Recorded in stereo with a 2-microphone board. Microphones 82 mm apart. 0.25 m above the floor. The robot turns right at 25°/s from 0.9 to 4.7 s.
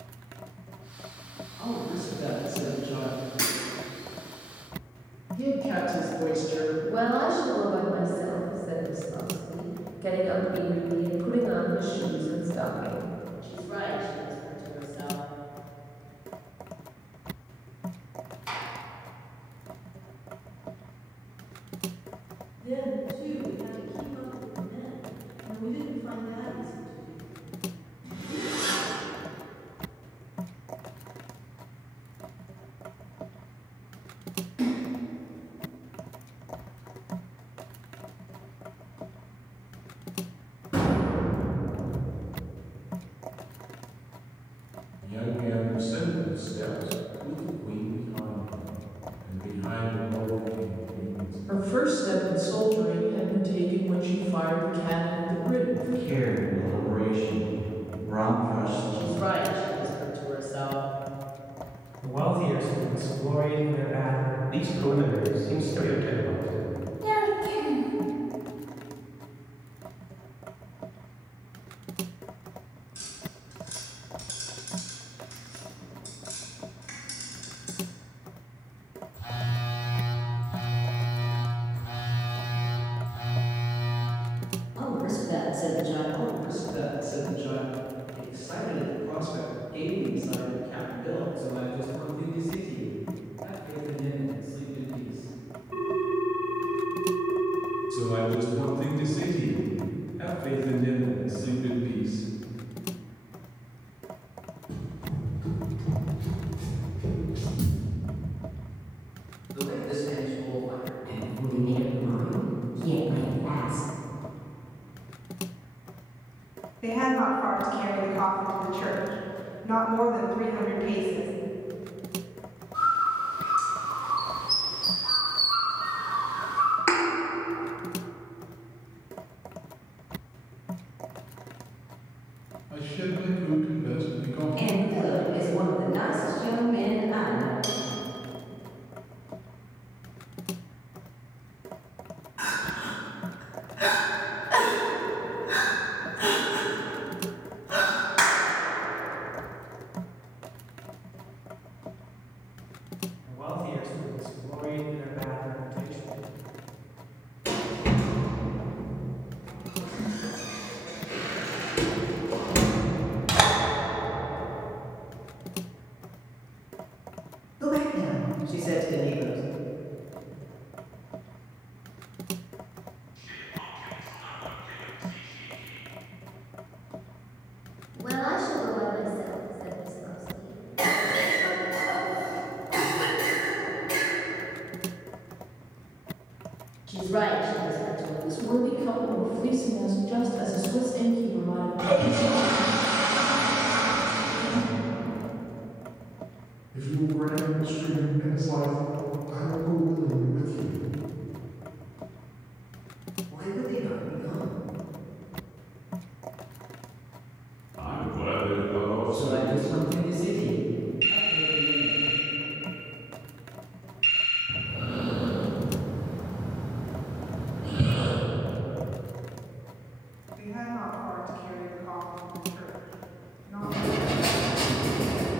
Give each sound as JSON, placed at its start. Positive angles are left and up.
{"t": 1.6, "sound": "a woman speaking", "azimuth_deg": 20, "distance_m": 1.8}
{"t": 3.4, "sound": "breaking glass", "side_deg": 65, "distance_m": 1.8}
{"t": 5.3, "sound": "a woman speaking", "side_deg": 50, "distance_m": 1.9}
{"t": 6.8, "sound": "a woman speaking", "side_deg": -20, "distance_m": 0.9}
{"t": 13.4, "sound": "a woman speaking", "side_deg": 50, "distance_m": 1.9}
{"t": 18.5, "sound": "a gunshot", "side_deg": -10, "distance_m": 0.6}
{"t": 22.6, "sound": "a woman speaking", "side_deg": 40, "distance_m": 1.9}
{"t": 28.0, "sound": "a zipper", "side_deg": 70, "distance_m": 0.8}
{"t": 34.6, "sound": "a splash", "side_deg": -5, "distance_m": 1.4}
{"t": 40.7, "sound": "an explosion", "side_deg": 30, "distance_m": 1.6}
{"t": 45.0, "sound": "a man speaking", "side_deg": 30, "distance_m": 1.8}
{"t": 51.5, "sound": "a woman speaking", "side_deg": 30, "distance_m": 1.3}
{"t": 55.7, "sound": "a man speaking", "side_deg": 5, "distance_m": 1.4}
{"t": 58.9, "sound": "a woman speaking", "side_deg": 20, "distance_m": 1.0}
{"t": 62.0, "sound": "a man speaking", "side_deg": 20, "distance_m": 1.5}
{"t": 64.5, "sound": "a man speaking", "side_deg": 25, "distance_m": 1.3}
{"t": 67.0, "sound": "a child speaking", "side_deg": 60, "distance_m": 1.7}
{"t": 73.0, "sound": "tapping", "side_deg": 30, "distance_m": 1.1}
{"t": 79.1, "sound": "a phone buzzing", "side_deg": 35, "distance_m": 0.5}
{"t": 84.8, "sound": "a woman speaking", "side_deg": 50, "distance_m": 1.9}
{"t": 86.1, "sound": "a woman speaking", "side_deg": 25, "distance_m": 1.2}
{"t": 91.3, "sound": "a man speaking", "side_deg": 20, "distance_m": 1.2}
{"t": 95.7, "sound": "a ringtone", "side_deg": -20, "distance_m": 0.5}
{"t": 97.9, "sound": "a man speaking", "side_deg": 15, "distance_m": 1.7}
{"t": 104.7, "sound": "running footsteps", "side_deg": 70, "distance_m": 1.0}
{"t": 107.6, "sound": "a thud", "side_deg": 55, "distance_m": 0.9}
{"t": 109.5, "sound": "a man speaking", "side_deg": 10, "distance_m": 1.3}
{"t": 111.0, "sound": "a woman speaking", "side_deg": 45, "distance_m": 1.5}
{"t": 116.8, "sound": "a woman speaking", "side_deg": 25, "distance_m": 1.5}
{"t": 122.7, "sound": "a bird", "side_deg": 45, "distance_m": 2.0}
{"t": 126.9, "sound": "a thud", "side_deg": 35, "distance_m": 0.7}
{"t": 132.7, "sound": "a man speaking", "side_deg": 25, "distance_m": 1.0}
{"t": 134.6, "sound": "a woman speaking", "side_deg": 40, "distance_m": 1.7}
{"t": 137.6, "sound": "a bell", "side_deg": -35, "distance_m": 0.9}
{"t": 142.4, "sound": "crying", "side_deg": 25, "distance_m": 0.6}
{"t": 148.2, "sound": "a clap", "side_deg": 10, "distance_m": 0.9}
{"t": 153.3, "sound": "a man speaking", "side_deg": 15, "distance_m": 1.0}
{"t": 157.4, "sound": "a rattle", "side_deg": 25, "distance_m": 0.9}
{"t": 163.3, "sound": "a door slam", "side_deg": -5, "distance_m": 0.7}
{"t": 167.6, "sound": "a man speaking", "side_deg": 60, "distance_m": 1.8}
{"t": 173.2, "sound": "whispering", "side_deg": 50, "distance_m": 1.9}
{"t": 177.9, "sound": "a woman speaking", "side_deg": 60, "distance_m": 2.0}
{"t": 180.8, "sound": "a cough", "side_deg": 50, "distance_m": 1.9}
{"t": 186.9, "sound": "a woman speaking", "side_deg": 10, "distance_m": 1.7}
{"t": 188.2, "sound": "a woman speaking", "side_deg": 55, "distance_m": 1.7}
{"t": 191.8, "sound": "a toilet flushing", "side_deg": -35, "distance_m": 0.6}
{"t": 196.7, "sound": "a man speaking", "side_deg": 25, "distance_m": 1.7}
{"t": 203.3, "sound": "a man speaking", "side_deg": 30, "distance_m": 1.6}
{"t": 207.8, "sound": "a man speaking", "side_deg": 40, "distance_m": 1.5}
{"t": 209.1, "sound": "a man speaking", "side_deg": -15, "distance_m": 1.6}
{"t": 211.0, "sound": "a phone ringing", "side_deg": 45, "distance_m": 1.3}
{"t": 214.5, "sound": "breathing", "side_deg": 10, "distance_m": 1.2}
{"t": 220.4, "sound": "a woman speaking", "side_deg": 20, "distance_m": 1.2}
{"t": 223.6, "sound": "breathing", "side_deg": 85, "distance_m": 1.7}